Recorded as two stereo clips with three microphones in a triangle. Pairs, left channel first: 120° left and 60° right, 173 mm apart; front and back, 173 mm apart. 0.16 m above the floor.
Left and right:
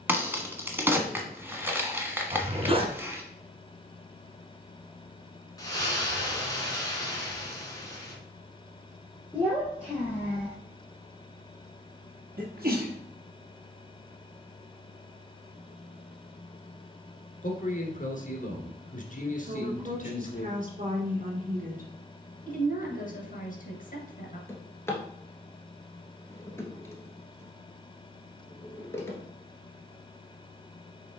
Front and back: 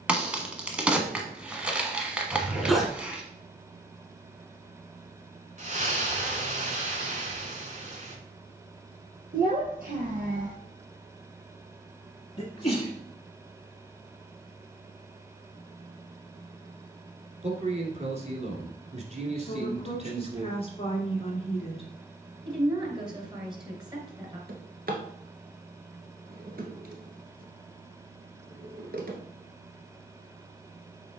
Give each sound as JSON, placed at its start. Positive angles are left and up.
{"t": 0.1, "sound": "a crack", "azimuth_deg": -110, "distance_m": 1.1}
{"t": 2.3, "sound": "a zipper", "azimuth_deg": -95, "distance_m": 1.4}
{"t": 5.6, "sound": "a splash", "azimuth_deg": 180, "distance_m": 1.8}
{"t": 9.3, "sound": "a child speaking", "azimuth_deg": -155, "distance_m": 2.0}
{"t": 12.4, "sound": "a sneeze", "azimuth_deg": -60, "distance_m": 2.0}
{"t": 17.4, "sound": "a man speaking", "azimuth_deg": 140, "distance_m": 1.8}
{"t": 19.5, "sound": "a woman speaking", "azimuth_deg": -45, "distance_m": 2.0}
{"t": 22.4, "sound": "a woman speaking", "azimuth_deg": 125, "distance_m": 1.7}
{"t": 24.5, "sound": "a drawer", "azimuth_deg": -170, "distance_m": 1.3}